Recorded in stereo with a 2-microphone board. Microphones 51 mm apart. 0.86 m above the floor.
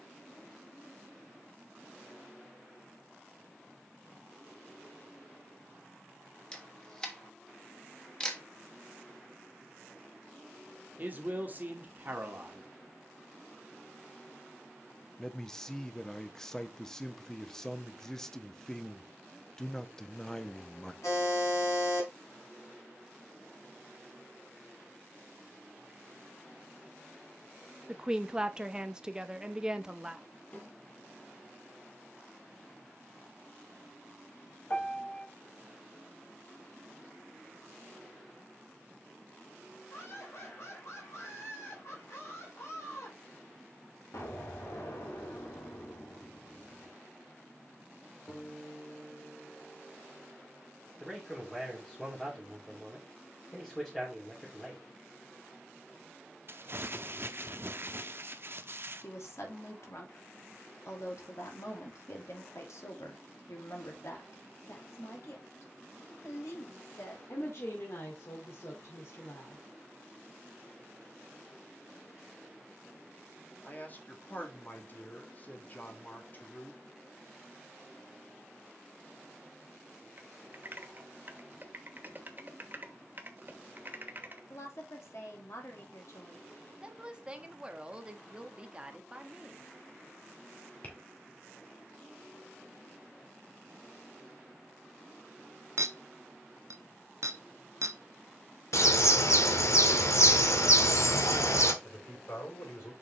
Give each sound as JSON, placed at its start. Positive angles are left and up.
{"t": 6.5, "sound": "a camera shutter", "side_deg": 15, "distance_m": 1.5}
{"t": 11.0, "sound": "a man speaking", "side_deg": -35, "distance_m": 1.7}
{"t": 15.2, "sound": "a man speaking", "side_deg": 10, "distance_m": 0.8}
{"t": 21.0, "sound": "a buzzer", "side_deg": 80, "distance_m": 3.5}
{"t": 27.9, "sound": "a woman speaking", "side_deg": -15, "distance_m": 0.6}
{"t": 30.5, "sound": "a snare drum", "side_deg": 40, "distance_m": 4.0}
{"t": 34.7, "sound": "a piano", "side_deg": 40, "distance_m": 3.5}
{"t": 39.9, "sound": "laughter", "side_deg": 75, "distance_m": 3.0}
{"t": 44.1, "sound": "an explosion", "side_deg": 80, "distance_m": 1.8}
{"t": 48.3, "sound": "a guitar", "side_deg": 55, "distance_m": 3.0}
{"t": 51.0, "sound": "a man speaking", "side_deg": 5, "distance_m": 2.5}
{"t": 56.5, "sound": "crumpling", "side_deg": -50, "distance_m": 0.6}
{"t": 59.0, "sound": "a woman speaking", "side_deg": 65, "distance_m": 2.0}
{"t": 64.7, "sound": "a woman speaking", "side_deg": 70, "distance_m": 4.5}
{"t": 67.3, "sound": "a woman speaking", "side_deg": 70, "distance_m": 2.0}
{"t": 73.6, "sound": "a man speaking", "side_deg": 35, "distance_m": 1.7}
{"t": 80.2, "sound": "typing on a keyboard", "side_deg": -40, "distance_m": 1.1}
{"t": 84.5, "sound": "a woman speaking", "side_deg": 65, "distance_m": 2.0}
{"t": 86.8, "sound": "a woman speaking", "side_deg": -20, "distance_m": 1.2}
{"t": 90.8, "sound": "tapping", "side_deg": 30, "distance_m": 2.0}
{"t": 95.8, "sound": "a clink", "side_deg": -75, "distance_m": 0.6}
{"t": 98.7, "sound": "a bird", "side_deg": 75, "distance_m": 1.0}
{"t": 101.8, "sound": "a man speaking", "side_deg": 65, "distance_m": 3.5}